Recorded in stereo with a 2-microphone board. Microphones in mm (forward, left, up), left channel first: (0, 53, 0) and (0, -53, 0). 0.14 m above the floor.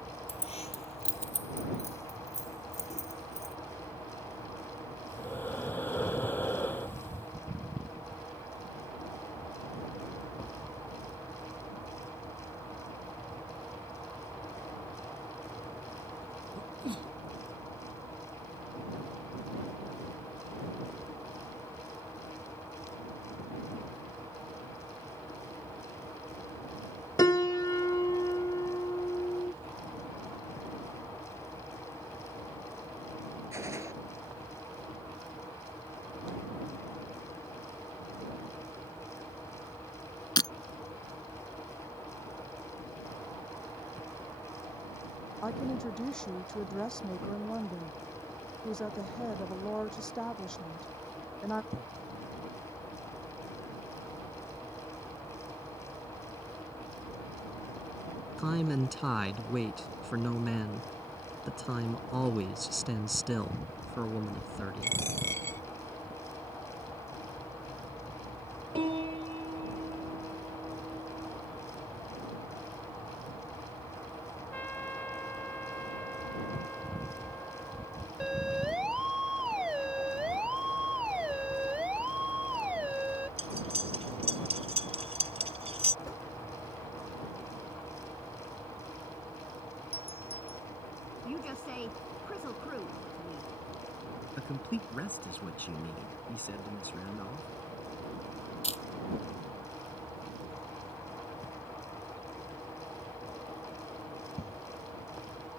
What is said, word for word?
I can introduce you to a dressmaker in London, who's at the head of a large establishment, and I... Time and tide wait for no man, but time always stands still for a woman of thirty. A complete rest is what you need, he said to Miss Randolph.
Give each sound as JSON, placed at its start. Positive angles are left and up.
{"t": 0.3, "sound": "keys jangling", "side_deg": 65}
{"t": 5.1, "sound": "breathing", "side_deg": 15}
{"t": 10.4, "sound": "a thud", "side_deg": 50}
{"t": 16.6, "sound": "a sneeze", "side_deg": -50}
{"t": 27.2, "sound": "a piano", "side_deg": 35}
{"t": 33.5, "sound": "a gunshot", "side_deg": -25}
{"t": 40.4, "sound": "breaking glass", "side_deg": 40}
{"t": 45.4, "sound": "a woman speaking", "side_deg": 5}
{"t": 51.7, "sound": "an explosion", "side_deg": -70}
{"t": 58.4, "sound": "a man speaking", "side_deg": 0}
{"t": 64.8, "sound": "a dropped coin", "side_deg": 25}
{"t": 68.8, "sound": "a piano", "side_deg": -50}
{"t": 74.5, "sound": "a trumpet", "side_deg": 15}
{"t": 78.2, "sound": "a siren", "side_deg": -5}
{"t": 83.4, "sound": "cutlery clinking", "side_deg": -65}
{"t": 86.0, "sound": "a whoosh", "side_deg": 35}
{"t": 89.9, "sound": "a doorbell", "side_deg": 60}
{"t": 91.2, "sound": "a woman speaking", "side_deg": 10}
{"t": 94.4, "sound": "a man speaking", "side_deg": 15}
{"t": 98.6, "sound": "a camera shutter", "side_deg": 75}
{"t": 104.4, "sound": "an explosion", "side_deg": 80}